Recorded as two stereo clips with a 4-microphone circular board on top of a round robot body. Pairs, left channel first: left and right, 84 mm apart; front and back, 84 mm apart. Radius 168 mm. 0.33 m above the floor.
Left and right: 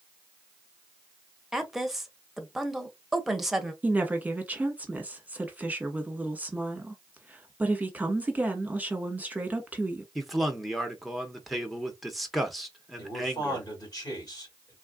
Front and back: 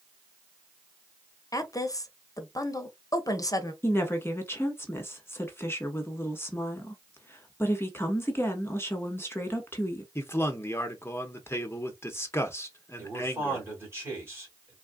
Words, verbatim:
At this, the bundle opened suddenly. He never gave a chance, miss, said Fisher with a little smile. But if he comes again, I'll show him straight up to you. He flung the article on the table with disgust and anger. They were fond of the chase.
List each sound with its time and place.
1.5 s a woman speaking: 5° right, 1.1 m
3.8 s a woman speaking: 35° right, 1.3 m
10.2 s a man speaking: straight ahead, 0.9 m
13.0 s a man speaking: 125° left, 2.5 m